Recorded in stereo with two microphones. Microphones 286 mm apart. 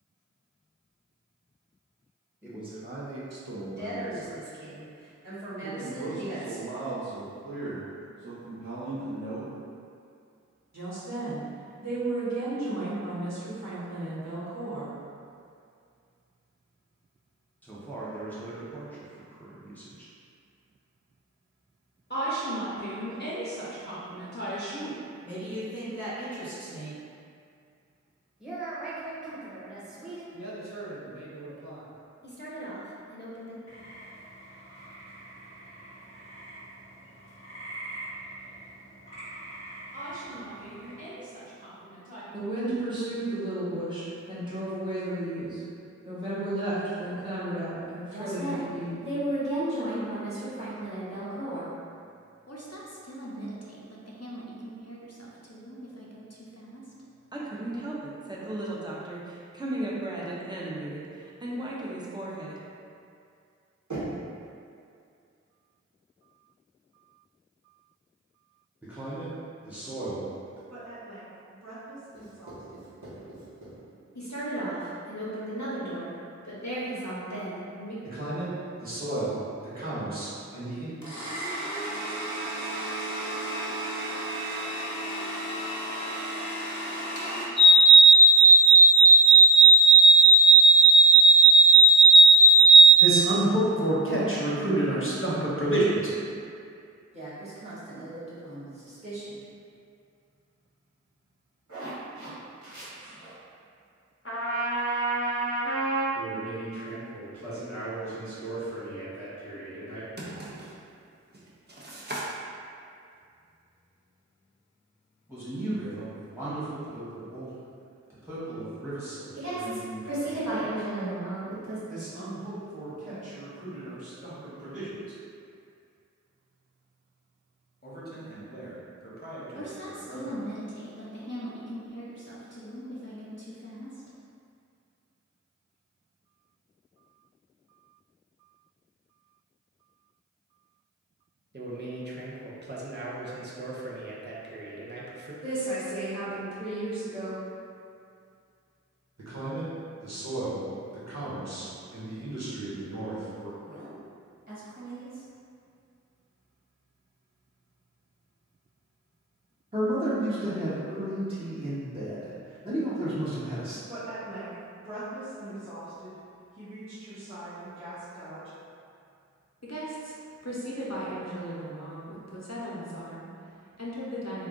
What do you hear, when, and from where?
2.4 s a man speaking: 5° right (ahead or behind), 0.8 m; by 4.6 s 65° right (ahead or behind), 1.4 m
3.8 s a woman speaking: 60° right (ahead or behind), 1.9 m
5.6 s a man speaking: 40° right (ahead or behind), 0.9 m
10.7 s a woman speaking: 65° right (ahead or behind), 1.4 m
17.6 s a man speaking: 5° left (ahead or behind), 0.6 m
22.1 s a woman speaking: 40° left (ahead or behind), 0.7 m
25.2 s a man speaking: 5° right (ahead or behind), 1.8 m
28.4 s a woman speaking: centre (ahead or behind), 1.1 m
30.3 s a man speaking: 65° left (ahead or behind), 1.0 m
32.2 s a woman speaking: 35° left (ahead or behind), 0.7 m
33.7 s a bird: 20° left (ahead or behind), 1.0 m
39.9 s a woman speaking: 30° right (ahead or behind), 1.4 m
42.3 s a woman speaking: 15° right (ahead or behind), 1.2 m
48.1 s a woman speaking: 20° right (ahead or behind), 1.6 m
52.5 s a woman speaking: 60° left (ahead or behind), 0.6 m
57.3 s a woman speaking: 15° right (ahead or behind), 0.6 m
63.9 s knocking: 80° right, 1.0 m
68.8 s a man speaking: 5° right (ahead or behind), 0.7 m
70.7 s a woman speaking: 65° right (ahead or behind), 1.2 m
72.1 s writing: 65° right (ahead or behind), 1.3 m
74.2 s a woman speaking: 75° left (ahead or behind), 0.7 m
78.0 s a man speaking: 30° right (ahead or behind), 1.6 m
81.0 s a blender: 85° left, 0.8 m
87.6 s a fire alarm: centre (ahead or behind), 1.0 m
93.0 s a man speaking: 45° left (ahead or behind), 0.8 m
97.1 s a woman speaking: 20° right (ahead or behind), 1.4 m
101.7 s a zipper: 65° right (ahead or behind), 1.7 m
104.2 s a trumpet: 50° left (ahead or behind), 0.6 m
106.2 s a man speaking: 80° right, 1.2 m
110.2 s a drawer: 35° right (ahead or behind), 0.6 m
115.3 s a man speaking: 10° right (ahead or behind), 1.6 m
119.4 s a woman speaking: 60° right (ahead or behind), 1.7 m
121.9 s a man speaking: 25° right (ahead or behind), 1.9 m
127.8 s a man speaking: 35° left (ahead or behind), 0.9 m
129.5 s a woman speaking: 40° left (ahead or behind), 0.5 m
141.5 s a man speaking: 35° right (ahead or behind), 0.6 m
145.4 s a woman speaking: 20° right (ahead or behind), 1.3 m
149.2 s a man speaking: 65° right (ahead or behind), 1.2 m
153.6 s a woman speaking: 30° right (ahead or behind), 1.3 m
159.7 s a man speaking: 20° right (ahead or behind), 0.7 m
163.9 s a woman speaking: 20° right (ahead or behind), 1.1 m
169.6 s a woman speaking: 60° left (ahead or behind), 0.7 m